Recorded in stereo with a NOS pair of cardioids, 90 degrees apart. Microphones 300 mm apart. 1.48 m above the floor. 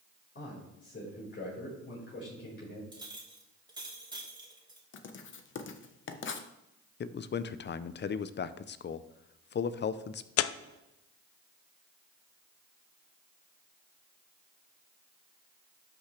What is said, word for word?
"On," said Hoopdriver when the question came to him. It was winter time and Teddy was back at school, full of health and spirit.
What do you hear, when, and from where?
0.3 s a man speaking: 40° left, 5 m
2.9 s a clink: 15° right, 3 m
4.9 s writing: 40° left, 1.1 m
7.0 s a man speaking: 40° left, 0.6 m
10.4 s tearing paper: 55° left, 0.5 m